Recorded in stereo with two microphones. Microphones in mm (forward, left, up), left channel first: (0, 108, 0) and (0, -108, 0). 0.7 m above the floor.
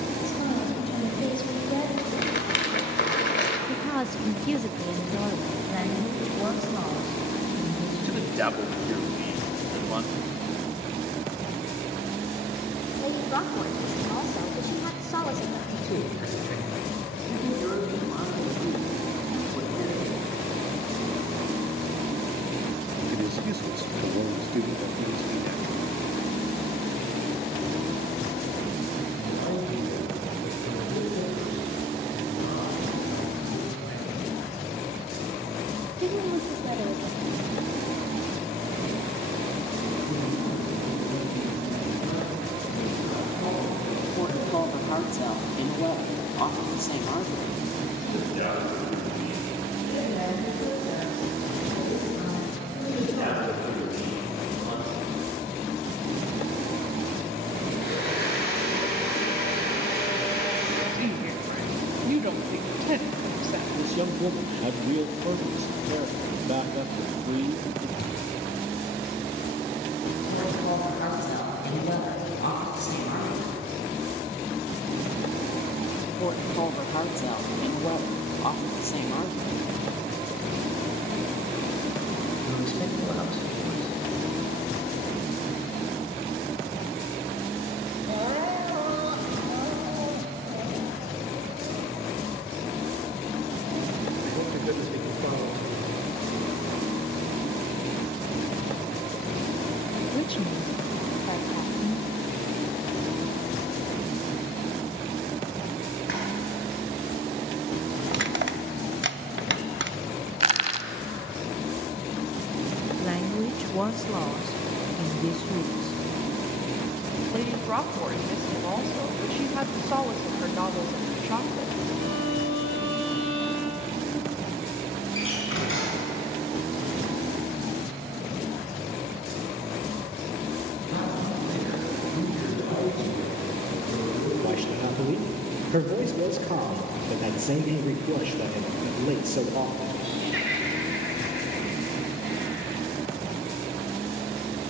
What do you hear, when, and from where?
0.2 s a woman speaking: 35° left (ahead or behind), 4 m; by 1.9 s 15° left (ahead or behind), 4 m
2.0 s a rattle: 55° left (ahead or behind), 2 m
3.7 s a woman speaking: 5° left (ahead or behind), 0.8 m
5.7 s a woman speaking: centre (ahead or behind), 3.5 m
8.0 s a man speaking: 10° right (ahead or behind), 1.2 m
13.0 s a woman speaking: 15° left (ahead or behind), 1.7 m
15.7 s a man speaking: 55° left (ahead or behind), 1.9 m
17.3 s a man speaking: 5° left (ahead or behind), 4.5 m
23.1 s a man speaking: 50° right (ahead or behind), 0.7 m
29.2 s a man speaking: 80° left, 3 m
36.0 s a woman speaking: 30° right (ahead or behind), 1.4 m
40.0 s a man speaking: 70° left (ahead or behind), 8 m
44.1 s a woman speaking: 25° left (ahead or behind), 1.7 m
48.0 s a man speaking: 40° left (ahead or behind), 9 m
49.7 s a woman speaking: 80° left, 8 m
52.9 s a man speaking: 35° left (ahead or behind), 8.5 m
57.7 s a blender: 50° left (ahead or behind), 9 m
60.9 s a woman speaking: 40° right (ahead or behind), 1.4 m
63.8 s a man speaking: 30° right (ahead or behind), 0.7 m
68.0 s a thud: 50° left (ahead or behind), 8.5 m
70.3 s a woman speaking: 55° left (ahead or behind), 5 m
76.2 s a woman speaking: 30° left (ahead or behind), 0.8 m
82.5 s a man speaking: 5° left (ahead or behind), 3.5 m
88.1 s crying: 30° right (ahead or behind), 1.4 m
94.2 s a man speaking: 70° right (ahead or behind), 2 m
100.1 s a woman speaking: 25° left (ahead or behind), 0.9 m
106.1 s a splash: 60° left (ahead or behind), 5 m
108.1 s crushing: 60° right (ahead or behind), 0.7 m
110.4 s crushing: 30° right (ahead or behind), 1.0 m
113.0 s a woman speaking: 5° left (ahead or behind), 0.6 m
117.3 s a woman speaking: 5° right (ahead or behind), 1.3 m
122.0 s a violin: 70° right (ahead or behind), 3.5 m
125.1 s a door slam: 70° left (ahead or behind), 6 m
130.8 s a man speaking: 60° left (ahead or behind), 6.5 m
132.4 s a man speaking: 75° left (ahead or behind), 7 m
134.4 s a man speaking: 40° right (ahead or behind), 2.5 m
140.0 s laughter: 70° right (ahead or behind), 4.5 m